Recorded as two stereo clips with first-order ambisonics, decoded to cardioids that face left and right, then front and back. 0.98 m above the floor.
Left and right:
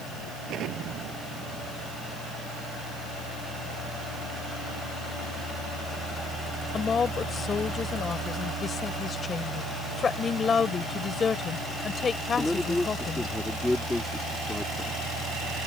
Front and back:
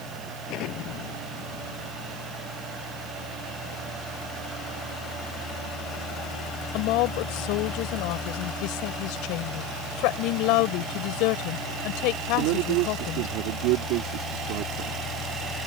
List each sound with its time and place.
0.5 s an explosion: 40° right
6.7 s a woman speaking: 20° left
12.4 s a man speaking: 175° left